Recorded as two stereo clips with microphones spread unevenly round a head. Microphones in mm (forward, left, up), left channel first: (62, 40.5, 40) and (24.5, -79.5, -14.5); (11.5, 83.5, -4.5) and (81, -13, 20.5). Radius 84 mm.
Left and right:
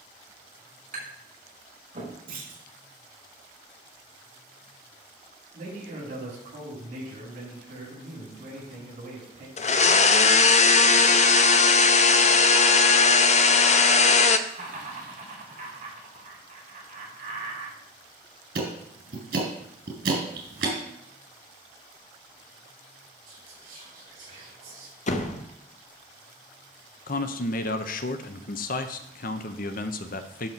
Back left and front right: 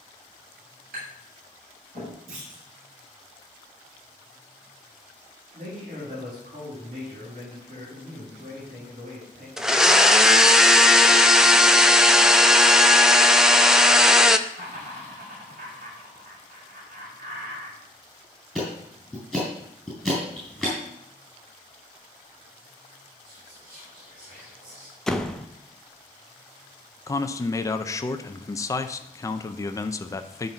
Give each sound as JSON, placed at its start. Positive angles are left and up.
{"t": 0.9, "sound": "tapping", "azimuth_deg": -90, "distance_m": 5.5}
{"t": 2.3, "sound": "a clunk", "azimuth_deg": -90, "distance_m": 3.0}
{"t": 5.5, "sound": "a man speaking", "azimuth_deg": -110, "distance_m": 6.0}
{"t": 9.6, "sound": "a blender", "azimuth_deg": 35, "distance_m": 0.7}
{"t": 14.5, "sound": "laughter", "azimuth_deg": -100, "distance_m": 5.0}
{"t": 18.6, "sound": "ticking", "azimuth_deg": -140, "distance_m": 3.0}
{"t": 23.2, "sound": "whispering", "azimuth_deg": -100, "distance_m": 5.0}
{"t": 25.1, "sound": "a door slam", "azimuth_deg": 40, "distance_m": 0.9}
{"t": 27.1, "sound": "a man speaking", "azimuth_deg": 95, "distance_m": 0.6}